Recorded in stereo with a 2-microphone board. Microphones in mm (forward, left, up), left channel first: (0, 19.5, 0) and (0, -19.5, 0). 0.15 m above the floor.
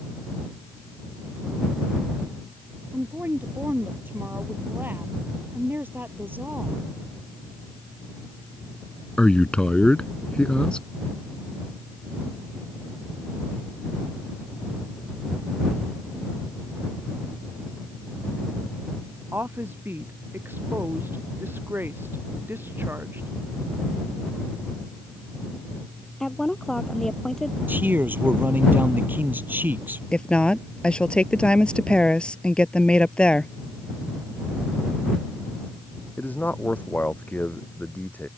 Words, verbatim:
I'm going to Bournemouth tomorrow with the lab, and there's that bazaar. Are you tired? He asked. Off his feet, exposed, disgraced, discharged. At one o'clock on the appointed... Tears were running down the king's cheeks. If not, I shall take the diamonds to Paris and get them made up there. It is not worthwhile to give the details.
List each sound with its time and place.
2.9 s a woman speaking: 70° right (ahead or behind)
9.2 s a man speaking: 30° left (ahead or behind)
19.3 s a woman speaking: 80° right
26.2 s a woman speaking: 15° left (ahead or behind)
27.7 s a man speaking: 60° right (ahead or behind)
30.1 s a woman speaking: 25° left (ahead or behind)
36.2 s a man speaking: 50° left (ahead or behind)